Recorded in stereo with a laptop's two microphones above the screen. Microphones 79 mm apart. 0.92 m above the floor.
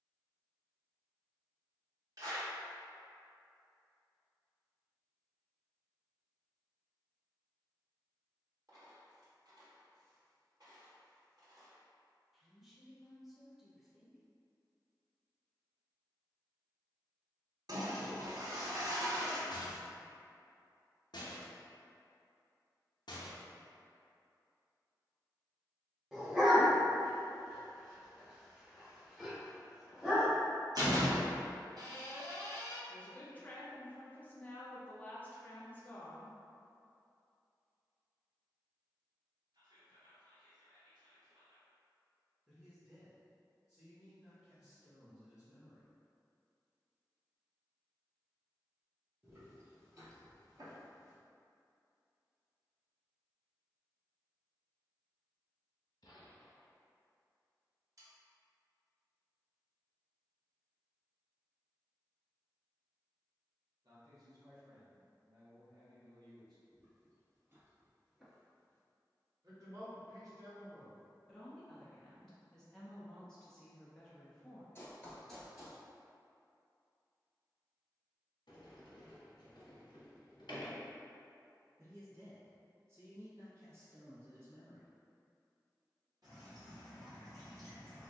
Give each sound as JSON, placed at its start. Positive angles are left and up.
{"t": 2.2, "sound": "a clap", "side_deg": -55, "distance_m": 1.4}
{"t": 8.7, "sound": "a dropped coin", "side_deg": -65, "distance_m": 1.1}
{"t": 12.3, "sound": "a woman speaking", "side_deg": -5, "distance_m": 0.6}
{"t": 17.7, "sound": "a toilet flushing", "side_deg": -60, "distance_m": 0.7}
{"t": 19.5, "sound": "a rattle", "side_deg": 75, "distance_m": 0.6}
{"t": 26.1, "sound": "a dog barking", "side_deg": -5, "distance_m": 0.8}
{"t": 30.8, "sound": "a door slam", "side_deg": -55, "distance_m": 0.7}
{"t": 32.9, "sound": "a woman speaking", "side_deg": 20, "distance_m": 0.6}
{"t": 39.5, "sound": "whispering", "side_deg": -75, "distance_m": 1.3}
{"t": 42.5, "sound": "a man speaking", "side_deg": -15, "distance_m": 1.4}
{"t": 49.2, "sound": "footsteps", "side_deg": -30, "distance_m": 1.3}
{"t": 56.0, "sound": "a gunshot", "side_deg": 60, "distance_m": 1.1}
{"t": 58.0, "sound": "sawing", "side_deg": -45, "distance_m": 1.1}
{"t": 63.8, "sound": "a man speaking", "side_deg": -55, "distance_m": 1.2}
{"t": 66.7, "sound": "footsteps", "side_deg": -50, "distance_m": 1.5}
{"t": 69.4, "sound": "a man speaking", "side_deg": -50, "distance_m": 1.1}
{"t": 71.3, "sound": "a woman speaking", "side_deg": 10, "distance_m": 0.6}
{"t": 74.8, "sound": "running footsteps", "side_deg": 30, "distance_m": 1.1}
{"t": 78.5, "sound": "a sliding door", "side_deg": 80, "distance_m": 0.9}
{"t": 81.8, "sound": "a man speaking", "side_deg": -35, "distance_m": 1.1}
{"t": 86.2, "sound": "dripping", "side_deg": -55, "distance_m": 1.1}